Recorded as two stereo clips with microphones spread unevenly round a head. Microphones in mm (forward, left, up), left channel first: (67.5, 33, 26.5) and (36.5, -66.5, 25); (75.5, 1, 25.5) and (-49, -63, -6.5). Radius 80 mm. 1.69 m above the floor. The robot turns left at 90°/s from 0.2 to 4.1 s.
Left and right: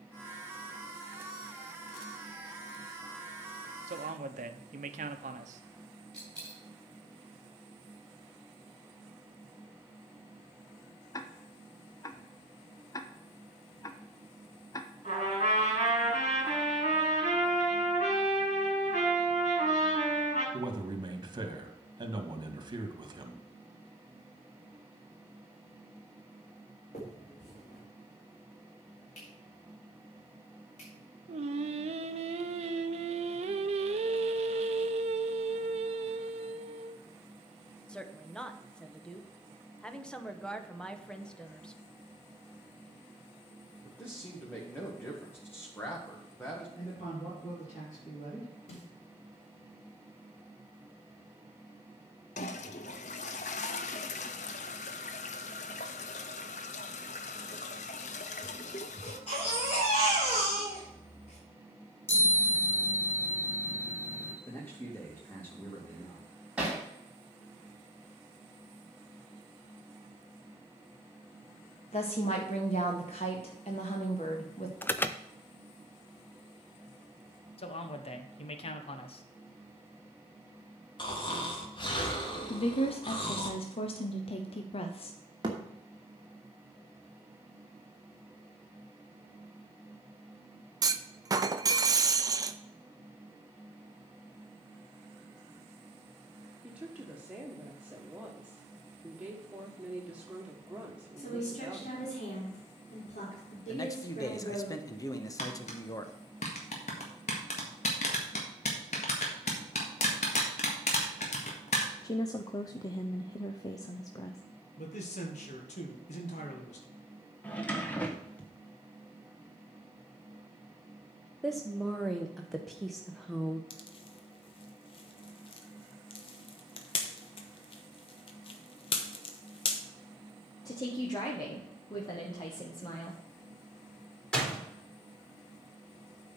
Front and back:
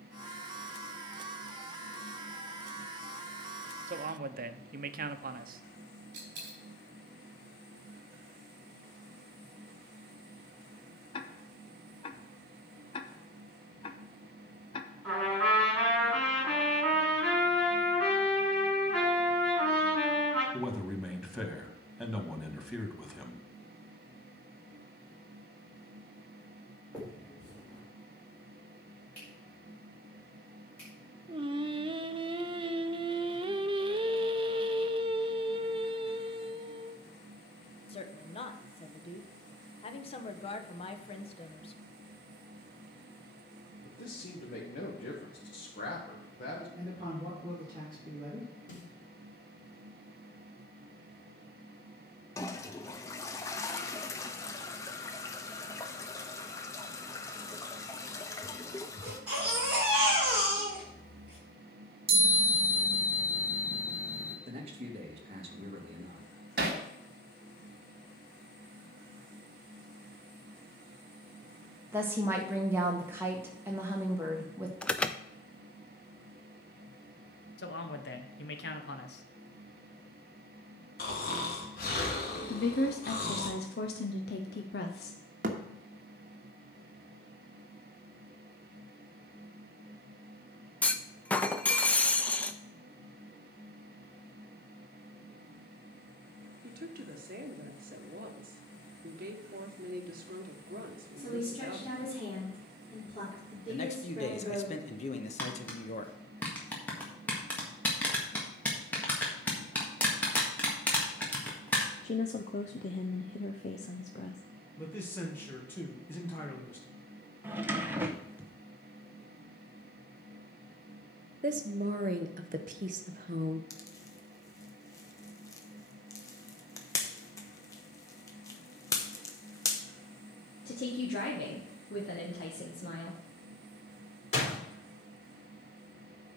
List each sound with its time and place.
3.9 s a man speaking: 110° right, 0.8 m; by 5.6 s 130° right, 0.8 m
6.1 s a dropped coin: 160° left, 3.5 m
11.1 s ticking: 35° left, 0.8 m
15.0 s a trumpet: 115° left, 6 m
20.5 s a man speaking: 60° right, 2 m
26.9 s a finger snap: 105° left, 4 m
31.3 s singing: 95° right, 0.7 m
37.9 s a woman speaking: 5° right, 1.1 m
43.9 s a man speaking: 5° left, 1.8 m
46.8 s a man speaking: 130° left, 3.5 m
48.7 s a snare drum: 65° left, 3 m
52.4 s a toilet flushing: 95° left, 0.6 m
59.0 s a baby crying: 125° left, 4.5 m
62.1 s a chime: 150° left, 3.5 m
64.4 s a man speaking: 150° left, 2.0 m
66.6 s hammering: 170° left, 1.7 m
71.9 s a woman speaking: 125° left, 1.6 m
74.8 s an alarm: 125° left, 0.5 m
77.6 s a man speaking: 50° left, 1.3 m
81.0 s snoring: 35° left, 2 m
82.5 s a woman speaking: 45° left, 0.8 m
85.4 s a thud: 145° right, 1.2 m
90.8 s a clunk: 50° right, 0.8 m
96.6 s a woman speaking: 170° left, 1.5 m
101.2 s a woman speaking: 90° left, 3.5 m
103.7 s a man speaking: 25° left, 1.1 m
105.4 s tapping: 100° left, 1.6 m
112.0 s a woman speaking: 25° left, 0.6 m
114.8 s a man speaking: 105° left, 1.8 m
117.4 s a drawer: 115° left, 0.7 m
121.4 s a woman speaking: 160° left, 0.8 m
123.7 s a pop: 80° left, 0.9 m
130.7 s a woman speaking: 20° left, 1.5 m
134.3 s a door slam: 5° right, 3.5 m